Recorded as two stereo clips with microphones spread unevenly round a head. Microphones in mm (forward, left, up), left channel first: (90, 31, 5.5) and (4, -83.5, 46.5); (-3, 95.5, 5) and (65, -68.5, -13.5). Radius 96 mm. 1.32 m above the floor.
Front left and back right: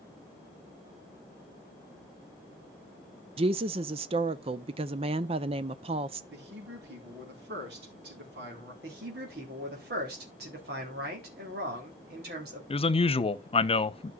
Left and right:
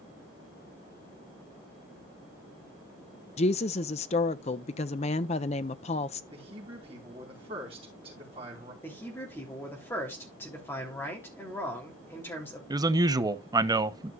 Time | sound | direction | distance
3.4 | a woman speaking | 170° left | 0.5 m
6.3 | a man speaking | 130° right | 4.5 m
8.8 | a man speaking | 170° right | 3 m
12.7 | a man speaking | straight ahead | 0.9 m